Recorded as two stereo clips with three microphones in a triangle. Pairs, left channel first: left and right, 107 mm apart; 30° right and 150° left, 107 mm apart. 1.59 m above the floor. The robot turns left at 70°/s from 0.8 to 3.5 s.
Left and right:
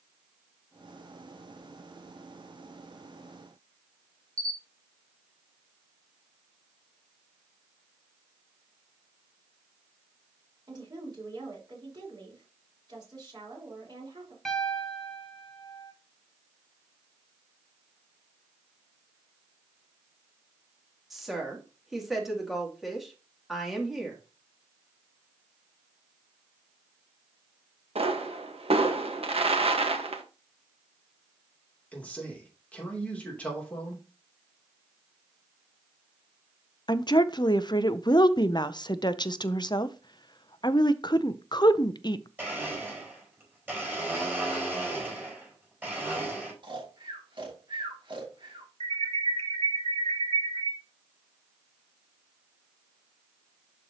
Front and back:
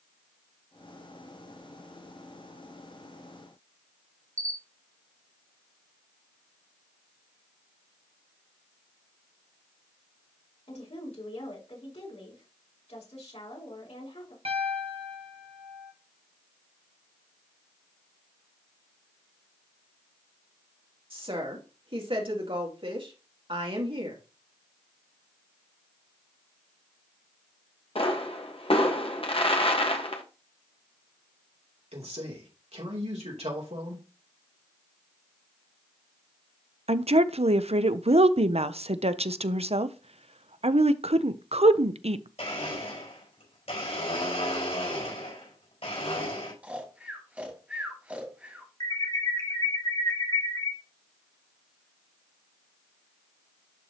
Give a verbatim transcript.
And to whom do we owe it that he did leave? Justice Shallow or Anne Hathaway? Sir, he said to the goldfish, I am here. And say, can I use your telephone? I'm dreadfully afraid it will be Mouse, said Duchess to herself. I really couldn't, couldn't eat.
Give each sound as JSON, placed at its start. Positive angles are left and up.
{"t": 4.4, "sound": "a camera shutter", "azimuth_deg": -145, "distance_m": 1.1}
{"t": 10.7, "sound": "a woman speaking", "azimuth_deg": -40, "distance_m": 4.0}
{"t": 14.4, "sound": "a piano", "azimuth_deg": 175, "distance_m": 1.3}
{"t": 21.1, "sound": "a woman speaking", "azimuth_deg": 180, "distance_m": 2.5}
{"t": 27.9, "sound": "a pop", "azimuth_deg": -60, "distance_m": 1.2}
{"t": 31.9, "sound": "a man speaking", "azimuth_deg": 170, "distance_m": 2.5}
{"t": 36.9, "sound": "a woman speaking", "azimuth_deg": 135, "distance_m": 0.5}
{"t": 42.4, "sound": "a blender", "azimuth_deg": -15, "distance_m": 5.0}
{"t": 46.6, "sound": "snoring", "azimuth_deg": -130, "distance_m": 2.0}
{"t": 48.8, "sound": "an alarm", "azimuth_deg": -85, "distance_m": 1.9}